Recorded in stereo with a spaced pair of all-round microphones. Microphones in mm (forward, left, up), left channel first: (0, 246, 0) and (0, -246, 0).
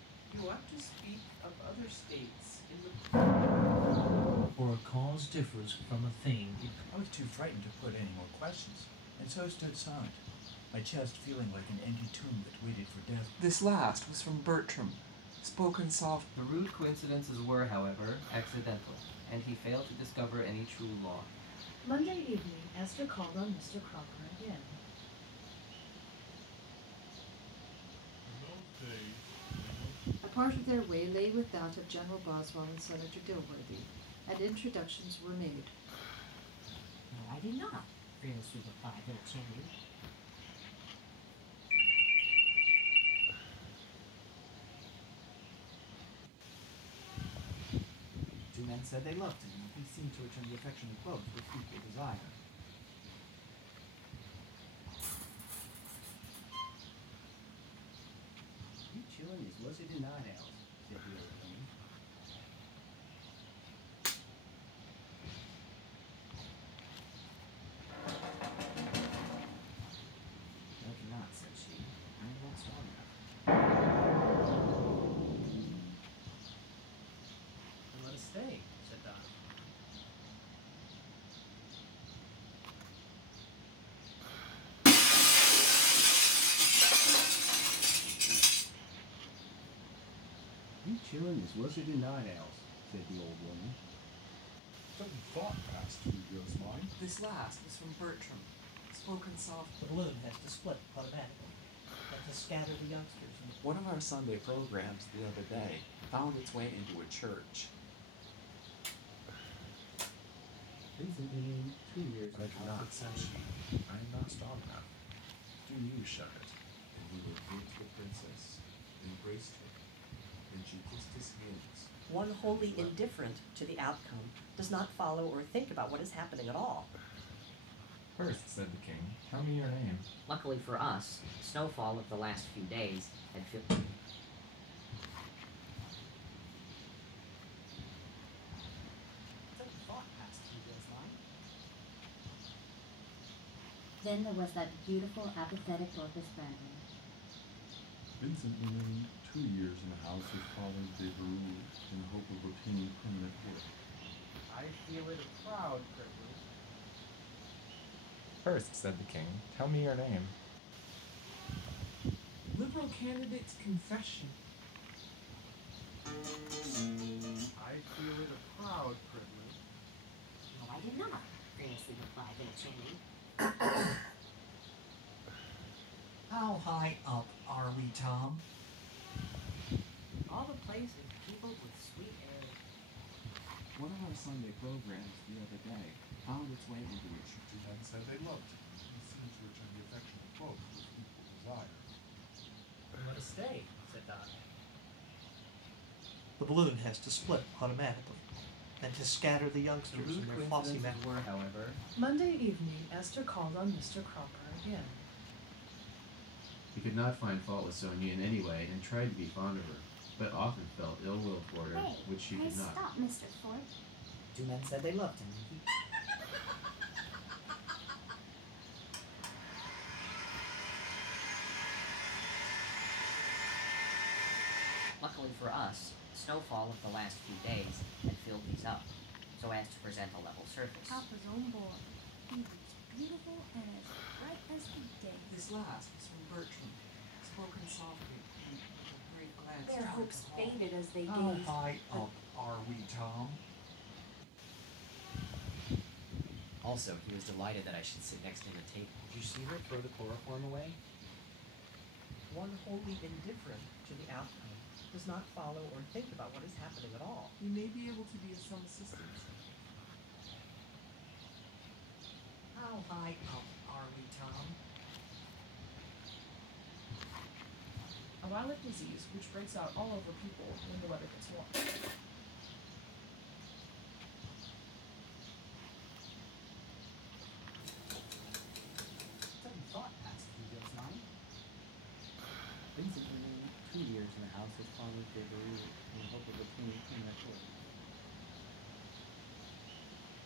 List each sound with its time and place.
0.3 s a woman speaking: 55° left (ahead or behind), 1.0 m
3.1 s an explosion: 40° left (ahead or behind), 1.7 m
4.6 s a man speaking: 65° left (ahead or behind), 1.2 m
6.9 s a man speaking: 75° left (ahead or behind), 0.7 m
13.4 s a woman speaking: 60° right (ahead or behind), 0.5 m
16.4 s a man speaking: 45° left (ahead or behind), 1.1 m
21.8 s a woman speaking: 15° left (ahead or behind), 0.8 m
28.3 s a man speaking: 60° left (ahead or behind), 1.3 m
30.2 s a woman speaking: 40° right (ahead or behind), 0.6 m
37.1 s a woman speaking: 50° left (ahead or behind), 1.4 m
41.7 s an alarm: 30° left (ahead or behind), 1.4 m
48.5 s a man speaking: 55° left (ahead or behind), 1.4 m
55.0 s cutlery clinking: 15° right (ahead or behind), 0.6 m
56.5 s a violin: 10° right (ahead or behind), 1.1 m
58.9 s a man speaking: 45° left (ahead or behind), 1.4 m
64.0 s breaking glass: 25° left (ahead or behind), 1.0 m
67.9 s knocking: 55° left (ahead or behind), 0.5 m
70.8 s a man speaking: 60° left (ahead or behind), 1.5 m
73.5 s an explosion: 50° left (ahead or behind), 1.1 m
77.9 s a man speaking: 30° right (ahead or behind), 0.9 m
84.8 s breaking glass: 25° left (ahead or behind), 1.1 m
90.8 s a man speaking: 40° right (ahead or behind), 1.3 m
95.0 s a man speaking: 15° right (ahead or behind), 0.8 m
97.0 s a woman speaking: 55° left (ahead or behind), 1.0 m
99.8 s a man speaking: 65° left (ahead or behind), 0.7 m
103.6 s a woman speaking: 70° left (ahead or behind), 0.7 m
108.8 s breathing: 15° right (ahead or behind), 0.6 m
111.0 s a man speaking: 55° left (ahead or behind), 1.3 m
112.3 s a man speaking: 70° left (ahead or behind), 0.8 m
116.9 s a man speaking: 40° left (ahead or behind), 1.2 m
122.1 s a man speaking: 65° right (ahead or behind), 0.6 m
128.2 s a man speaking: 45° left (ahead or behind), 0.7 m
130.3 s a man speaking: centre (ahead or behind), 0.8 m
133.7 s a thud: 35° left (ahead or behind), 1.9 m
139.6 s a man speaking: 55° left (ahead or behind), 0.8 m
144.0 s a woman speaking: 25° left (ahead or behind), 0.7 m
148.2 s a man speaking: 60° left (ahead or behind), 0.7 m
154.5 s a man speaking: 10° right (ahead or behind), 0.8 m
158.4 s a man speaking: 75° left (ahead or behind), 0.6 m
162.5 s a woman speaking: 70° left (ahead or behind), 1.1 m
166.1 s a guitar: 40° left (ahead or behind), 1.6 m
167.6 s a man speaking: 45° left (ahead or behind), 1.0 m
170.5 s a woman speaking: 40° left (ahead or behind), 0.9 m
173.4 s throat clearing: 50° right (ahead or behind), 0.8 m
176.3 s a man speaking: 55° left (ahead or behind), 1.1 m
180.3 s a man speaking: 40° left (ahead or behind), 0.8 m
183.8 s a woman speaking: 65° left (ahead or behind), 1.4 m
187.5 s a man speaking: 65° left (ahead or behind), 0.9 m
192.9 s a man speaking: 50° left (ahead or behind), 1.4 m
196.4 s a man speaking: 50° right (ahead or behind), 0.5 m
199.9 s a man speaking: 5° right (ahead or behind), 0.9 m
202.0 s a woman speaking: 70° right (ahead or behind), 0.7 m
206.8 s a man speaking: 45° left (ahead or behind), 1.3 m
211.7 s a woman speaking: 45° right (ahead or behind), 0.6 m
214.3 s a man speaking: 10° right (ahead or behind), 0.8 m
215.7 s laughter: 15° left (ahead or behind), 0.7 m
218.9 s a blender: 40° left (ahead or behind), 1.2 m
225.0 s a man speaking: 55° left (ahead or behind), 0.7 m
230.9 s a woman speaking: 50° right (ahead or behind), 0.5 m
235.3 s a woman speaking: 45° left (ahead or behind), 1.2 m
239.7 s a woman speaking: 60° left (ahead or behind), 1.0 m
241.1 s a man speaking: 5° left (ahead or behind), 0.9 m
246.6 s a man speaking: 65° right (ahead or behind), 0.6 m
249.0 s a man speaking: 60° left (ahead or behind), 1.3 m
252.3 s a man speaking: centre (ahead or behind), 0.7 m
257.4 s a woman speaking: 50° left (ahead or behind), 1.5 m
262.6 s a man speaking: 80° left, 1.1 m
268.2 s a woman speaking: 30° right (ahead or behind), 0.9 m
271.5 s crushing: 15° left (ahead or behind), 0.6 m
277.6 s ticking: 65° left (ahead or behind), 0.6 m
279.4 s a man speaking: 65° left (ahead or behind), 1.3 m
282.8 s a man speaking: 60° right (ahead or behind), 0.5 m